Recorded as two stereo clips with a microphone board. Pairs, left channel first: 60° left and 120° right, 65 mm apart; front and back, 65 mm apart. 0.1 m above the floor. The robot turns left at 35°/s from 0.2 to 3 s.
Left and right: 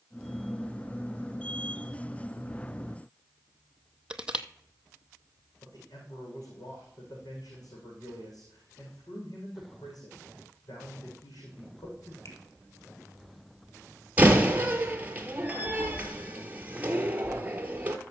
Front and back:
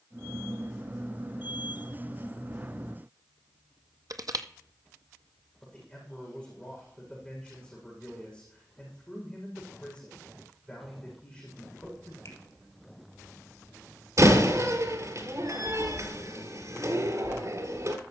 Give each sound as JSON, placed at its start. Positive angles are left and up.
{"t": 4.1, "sound": "crushing", "azimuth_deg": 160, "distance_m": 0.6}
{"t": 5.6, "sound": "a man speaking", "azimuth_deg": 70, "distance_m": 6.0}
{"t": 12.2, "sound": "a finger snap", "azimuth_deg": 30, "distance_m": 2.0}
{"t": 14.2, "sound": "a door slam", "azimuth_deg": 180, "distance_m": 1.3}